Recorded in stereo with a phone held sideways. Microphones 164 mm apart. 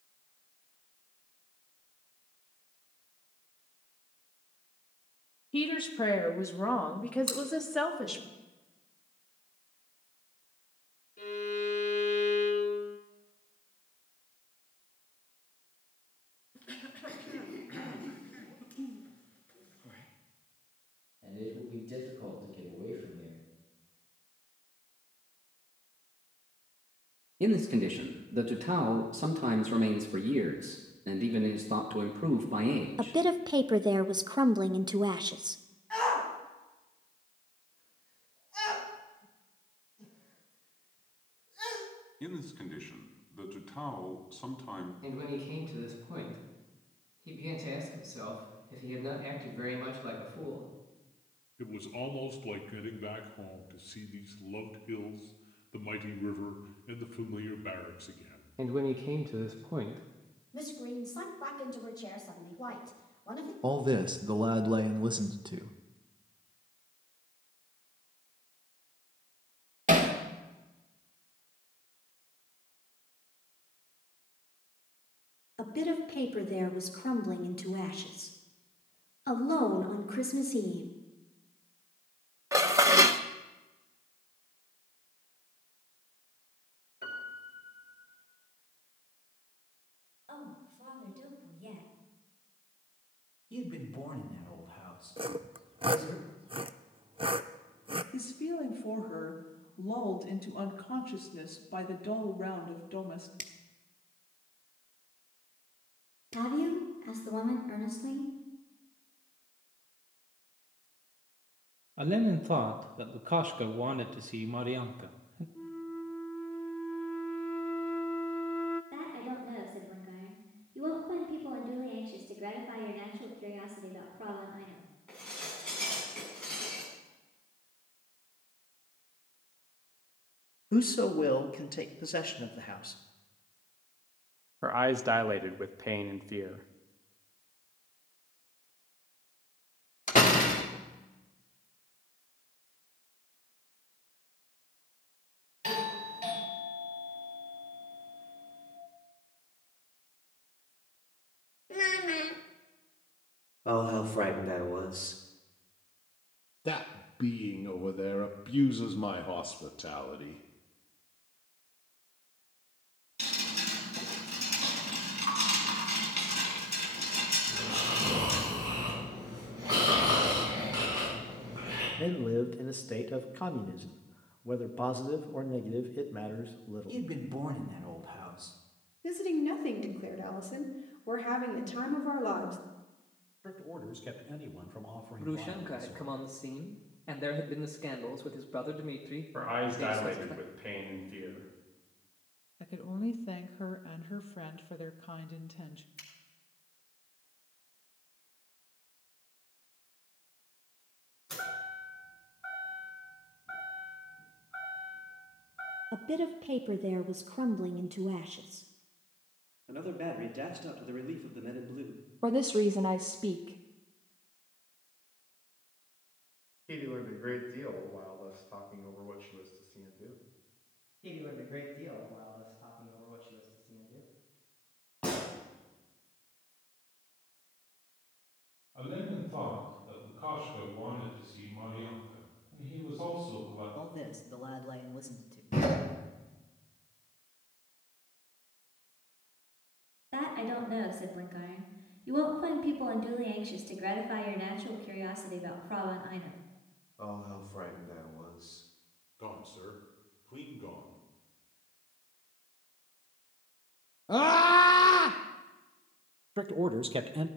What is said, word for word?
Peter's prayer was wrong because it was a selfish. And it will be difficult to get away from here. In this condition, the tutao sometimes remains for years, and even is thought to improve by age. A bit of paper there was crumbling into ashes. In this condition, the tutao sometimes... And when he came to this point, he began to ask himself if he had not acted very much like a fool. It was almost like getting back home to see these loved hills, the mighty river, and the familiar barracks again. And when he came to this point... Miss Green sank back into her chair suddenly white. One of the... All this the lad lay and listened to. A bit of paper there was crumbling into ashes. Alone on Christmas Eve. Oh, Father, don't forget. He had been born in that old house. His feeling for her lulled into unconsciousness by the dull round of domestic. Have you? Asked the woman earnestly. Olenin thought that Lukashka wanted to see Maryanka. That I don't know, said Blanchard. You won't find people unduly anxious to gratify your natural curiosity about Fräulein Ina. Whoso will can take possession of the house. Her eyes dilated with pain and fear. Oh, how frightened I was. That being over there abuses my hospitality. Men lived in a state of communism. Whether positive or negative, it matters little. He had been born in that old house. Visiting nothing, declared Allison. We're having the time of our lives. Strict orders kept anyone from offering. Grushenka had come on the scene, and there had been the scandals with his brother Dmitri. Her eyes dilated with pain and fear. I could only thank her and her friend for their kind intention. A bit of paper there was crumbling into ashes. Another battery dashed up to the relief of the men in blue. For this reason I speak. Katie learned a great deal while us talking over what she was to see and do. Katie learned a great deal while us talking over what she was to see and do. Olenin thought that Lukashka wanted to see Maryanka, and he was also glad. All this the lad lay and listened to. That I don't know, said Blanchard. You won't find people unduly anxious to gratify your natural curiosity about Fräulein Ina. Oh, how frightened I was. Gone, sir. Clean gone. Ah! Strict orders kept en-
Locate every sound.
5.5 s a woman speaking: 35° left (ahead or behind), 1.2 m; by 8.2 s 5° right (ahead or behind), 2 m
7.3 s chewing: 30° right (ahead or behind), 2.5 m
11.2 s a violin: 55° left (ahead or behind), 3 m
16.6 s throat clearing: 10° left (ahead or behind), 2.5 m
21.2 s a man speaking: 40° right (ahead or behind), 4.5 m
27.4 s a man speaking: 45° right (ahead or behind), 1.2 m
33.0 s a woman speaking: 25° right (ahead or behind), 0.7 m
35.9 s a shout: 5° left (ahead or behind), 5.5 m
42.2 s a man speaking: 10° left (ahead or behind), 2 m
45.0 s a man speaking: 25° right (ahead or behind), 7 m
51.6 s a man speaking: 75° left (ahead or behind), 1.7 m
58.6 s a man speaking: 20° right (ahead or behind), 0.9 m
60.5 s a woman speaking: 25° left (ahead or behind), 3.5 m
63.6 s a man speaking: 30° right (ahead or behind), 0.9 m
69.9 s hammering: 50° right (ahead or behind), 1.8 m
75.6 s a woman speaking: 70° left (ahead or behind), 2 m
82.5 s dishes clattering: 20° right (ahead or behind), 0.7 m
87.0 s a piano: 80° left, 3.5 m
90.3 s a woman speaking: 50° right (ahead or behind), 4.5 m
93.5 s a man speaking: 35° left (ahead or behind), 4 m
95.2 s sawing: 35° right (ahead or behind), 0.5 m
98.1 s a woman speaking: 70° left (ahead or behind), 2 m
103.4 s a finger snap: 55° right (ahead or behind), 1.1 m
106.3 s a woman speaking: 70° left (ahead or behind), 2.5 m
112.0 s a man speaking: 50° right (ahead or behind), 0.8 m
115.5 s a flute: 10° left (ahead or behind), 0.8 m
118.9 s a woman speaking: 55° right (ahead or behind), 2.5 m
125.1 s dishes clattering: 5° left (ahead or behind), 6.5 m
130.7 s a man speaking: 65° left (ahead or behind), 1.2 m
134.6 s a man speaking: 20° right (ahead or behind), 0.7 m
140.1 s a door slam: 55° left (ahead or behind), 1.7 m
145.6 s a doorbell: 45° right (ahead or behind), 7 m
151.7 s a child speaking: 50° left (ahead or behind), 1.0 m
153.7 s a man speaking: 55° left (ahead or behind), 2 m
156.7 s a man speaking: 35° left (ahead or behind), 0.8 m
163.2 s dripping: 45° right (ahead or behind), 3 m
167.5 s snoring: 25° right (ahead or behind), 6 m
172.0 s a man speaking: 10° left (ahead or behind), 1.3 m
176.9 s a man speaking: 25° right (ahead or behind), 2 m
179.0 s a woman speaking: 45° left (ahead or behind), 2.5 m
183.4 s a man speaking: centre (ahead or behind), 1.7 m
185.2 s a man speaking: 15° left (ahead or behind), 1.2 m
189.3 s a man speaking: 5° right (ahead or behind), 4.5 m
192.6 s a woman speaking: 40° left (ahead or behind), 0.9 m
196.0 s a finger snap: 80° left, 3 m
201.3 s a chime: centre (ahead or behind), 7 m
205.9 s a woman speaking: 40° right (ahead or behind), 0.6 m
209.7 s a man speaking: 55° right (ahead or behind), 2 m
212.2 s a woman speaking: 25° right (ahead or behind), 0.7 m
216.7 s a man speaking: 10° left (ahead or behind), 4.5 m
221.0 s a man speaking: 45° left (ahead or behind), 7.5 m
225.0 s a gunshot: 10° left (ahead or behind), 7 m
228.8 s a man speaking: 40° right (ahead or behind), 6.5 m
233.8 s a man speaking: 45° left (ahead or behind), 2.0 m
235.5 s a door slam: 50° left (ahead or behind), 6 m
240.1 s a woman speaking: 70° right (ahead or behind), 2.5 m
247.0 s a man speaking: 25° left (ahead or behind), 3.5 m
249.2 s a man speaking: 40° left (ahead or behind), 3 m
254.1 s a scream: 25° left (ahead or behind), 0.8 m
256.4 s a man speaking: 35° right (ahead or behind), 1.0 m